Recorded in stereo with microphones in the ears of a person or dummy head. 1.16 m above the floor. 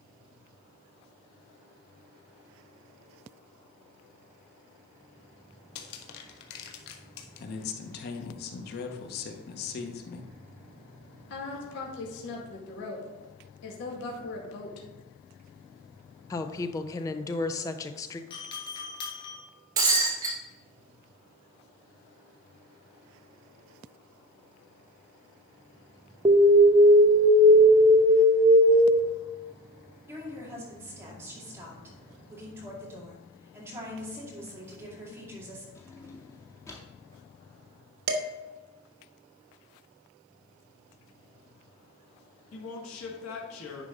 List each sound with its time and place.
5.8 s crushing: 60° left (ahead or behind), 1.2 m
7.4 s a man speaking: 55° left (ahead or behind), 1.0 m
11.3 s a woman speaking: 65° left (ahead or behind), 2 m
16.3 s a woman speaking: 20° left (ahead or behind), 0.6 m
18.3 s a doorbell: 25° left (ahead or behind), 2 m
19.8 s breaking glass: 25° right (ahead or behind), 1.8 m
26.2 s an alarm: 25° right (ahead or behind), 0.6 m
30.1 s a woman speaking: 15° right (ahead or behind), 2.5 m
35.8 s a drawer: 15° left (ahead or behind), 0.8 m
38.1 s dishes clattering: 60° right (ahead or behind), 1.1 m
42.5 s a man speaking: 80° left, 1.8 m